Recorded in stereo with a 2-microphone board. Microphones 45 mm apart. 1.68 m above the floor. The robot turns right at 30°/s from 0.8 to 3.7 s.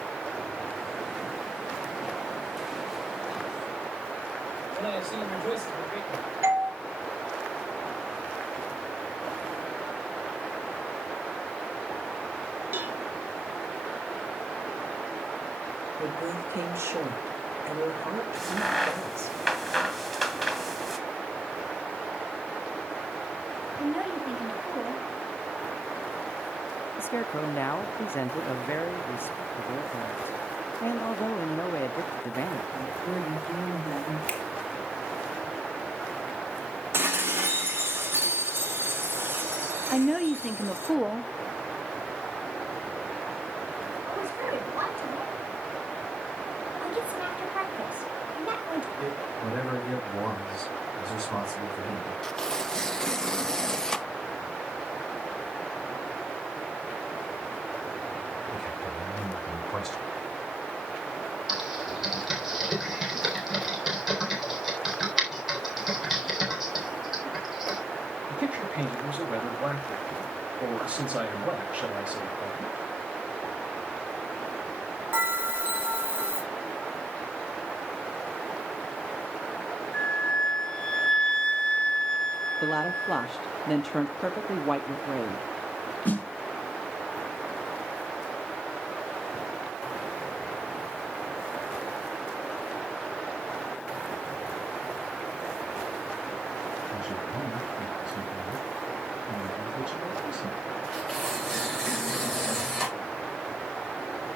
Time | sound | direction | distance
4.7 | a man speaking | 5° left (ahead or behind) | 8 m
6.4 | a doorbell | 80° right | 1.9 m
12.7 | a cowbell | 45° right (ahead or behind) | 1.3 m
16.0 | a woman speaking | 75° right (ahead or behind) | 2.5 m
18.4 | a crack | 5° left (ahead or behind) | 2 m
23.8 | a woman speaking | 10° right (ahead or behind) | 3.5 m
27.0 | a man speaking | 55° left (ahead or behind) | 0.5 m
32.7 | a woman speaking | 10° left (ahead or behind) | 4 m
34.3 | a finger snap | 30° left (ahead or behind) | 1.1 m
36.9 | dishes clattering | 60° right (ahead or behind) | 2.5 m
39.9 | a woman speaking | 10° right (ahead or behind) | 0.8 m
44.1 | a woman speaking | 65° right (ahead or behind) | 3.5 m
46.8 | a woman speaking | 30° right (ahead or behind) | 3 m
49.0 | a man speaking | 5° left (ahead or behind) | 6 m
52.2 | tearing paper | 15° left (ahead or behind) | 0.7 m
58.5 | a man speaking | 5° left (ahead or behind) | 5 m
61.5 | typing on a keyboard | 10° right (ahead or behind) | 4 m
68.3 | a man speaking | 25° right (ahead or behind) | 3 m
75.1 | a bell | 50° right (ahead or behind) | 4 m
79.9 | a flute | 25° left (ahead or behind) | 1.2 m
82.6 | a woman speaking | centre (ahead or behind) | 0.7 m
86.0 | a snare drum | 45° left (ahead or behind) | 1.6 m
96.9 | a man speaking | 25° right (ahead or behind) | 7.5 m
100.9 | tearing paper | 5° left (ahead or behind) | 7 m